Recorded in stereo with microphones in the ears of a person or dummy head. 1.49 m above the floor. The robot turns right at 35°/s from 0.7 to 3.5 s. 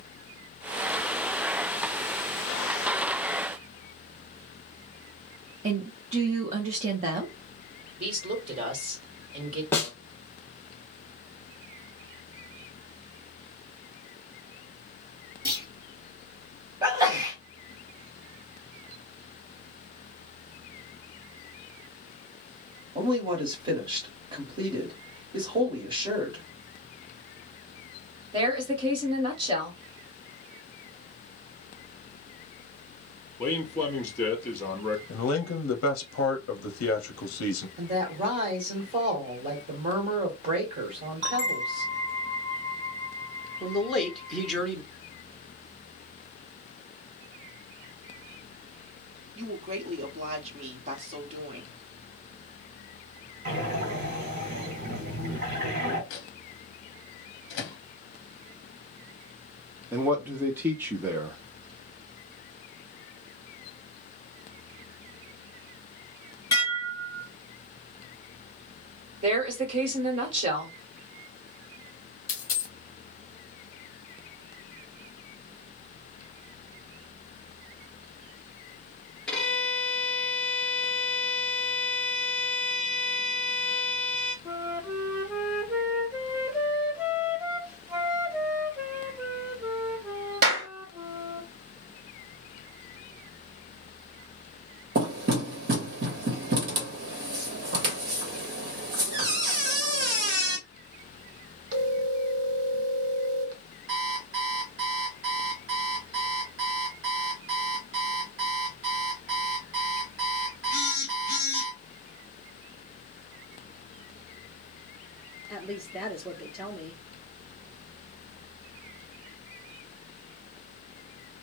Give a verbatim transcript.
And do you understand them? Beast looked at us and giggled. Only what is finished, completed, is wholly assured. There is the case in a nutshell. Lane Fleming's death is on record. And Lincoln, the best part of the theatrical season. And that rise and fall, like the murmur of breakers on pebbles. From the lake, he journeyed. You will greatly oblige me by so doing. And what do they teach you there? There is the case in a nutshell. At least that is what they tell me.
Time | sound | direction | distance
5.6 | a woman speaking | 30° right (ahead or behind) | 0.6 m
8.0 | a woman speaking | 40° right (ahead or behind) | 1.5 m
9.7 | a snare drum | 15° left (ahead or behind) | 0.8 m
15.4 | a clunk | 25° right (ahead or behind) | 1.5 m
16.8 | a sneeze | 15° right (ahead or behind) | 1.3 m
22.9 | a man speaking | 30° right (ahead or behind) | 1.4 m
28.3 | a woman speaking | 30° right (ahead or behind) | 1.4 m
33.4 | a man speaking | 10° left (ahead or behind) | 0.8 m
35.1 | a man speaking | 75° left (ahead or behind) | 0.5 m
37.8 | a woman speaking | 45° right (ahead or behind) | 1.4 m
41.2 | a bell | 60° right (ahead or behind) | 1.3 m
43.6 | a man speaking | centre (ahead or behind) | 1.0 m
49.4 | a woman speaking | 40° right (ahead or behind) | 1.2 m
53.5 | breathing | 50° right (ahead or behind) | 1.6 m
56.1 | a microwave | 65° left (ahead or behind) | 0.6 m
59.9 | a man speaking | 15° right (ahead or behind) | 0.6 m
66.5 | dishes clattering | 20° left (ahead or behind) | 1.2 m
69.2 | a woman speaking | 40° right (ahead or behind) | 1.4 m
72.3 | a dropped coin | 20° left (ahead or behind) | 1.5 m
79.3 | a violin | centre (ahead or behind) | 1.0 m
84.5 | a flute | 15° right (ahead or behind) | 0.8 m
90.4 | a clap | 50° right (ahead or behind) | 1.4 m
95.0 | knocking | 55° right (ahead or behind) | 1.2 m
101.7 | a phone ringing | 50° right (ahead or behind) | 1.1 m
103.9 | an alarm clock | 60° right (ahead or behind) | 1.1 m
110.7 | a phone buzzing | 10° right (ahead or behind) | 1.1 m
115.5 | a woman speaking | 5° right (ahead or behind) | 1.0 m